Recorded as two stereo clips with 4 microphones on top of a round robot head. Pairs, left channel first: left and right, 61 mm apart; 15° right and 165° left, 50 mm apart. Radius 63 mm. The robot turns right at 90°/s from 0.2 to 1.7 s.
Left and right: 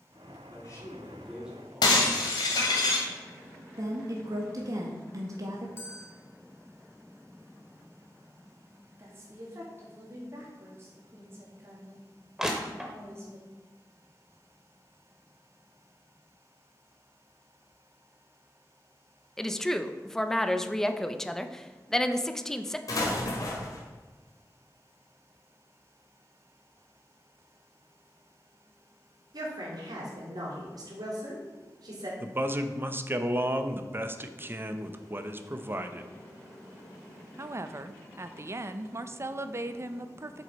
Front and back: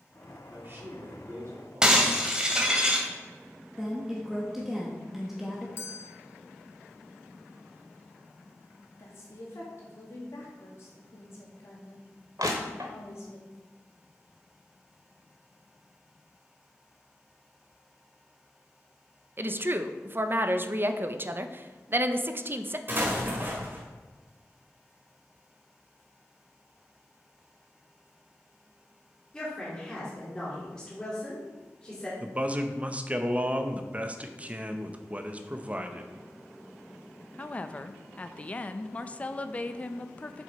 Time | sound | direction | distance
0.5 | a man speaking | 100° left | 3 m
1.8 | breaking glass | 90° left | 1.4 m
3.8 | a woman speaking | 110° right | 1.2 m
5.8 | a bell | 30° left | 0.8 m
9.0 | a woman speaking | 45° right | 1.9 m
12.4 | crushing | 170° right | 0.7 m
19.4 | a woman speaking | 170° left | 0.7 m
22.9 | an explosion | 115° left | 2 m
29.3 | a woman speaking | 90° right | 2 m
32.2 | a man speaking | 135° right | 0.7 m
37.4 | a woman speaking | 70° right | 0.5 m